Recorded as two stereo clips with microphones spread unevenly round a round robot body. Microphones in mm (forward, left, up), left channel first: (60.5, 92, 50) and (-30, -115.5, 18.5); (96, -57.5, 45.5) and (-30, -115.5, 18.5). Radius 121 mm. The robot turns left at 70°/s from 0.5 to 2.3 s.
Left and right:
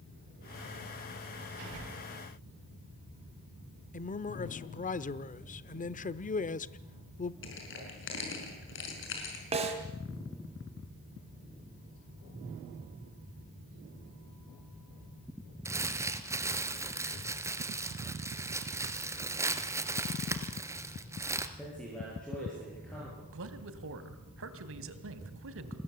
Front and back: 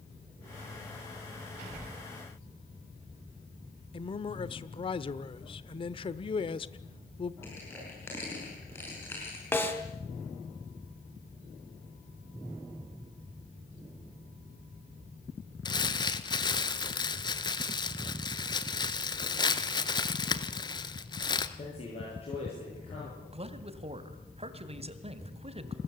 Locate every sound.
3.9 s a man speaking: 45° left, 0.9 m
7.4 s crushing: 105° left, 5.5 m
9.5 s a snare drum: 55° right, 4 m
15.7 s crumpling: 35° right, 1.6 m
21.6 s a man speaking: 20° right, 8 m
23.3 s a man speaking: 120° right, 2.5 m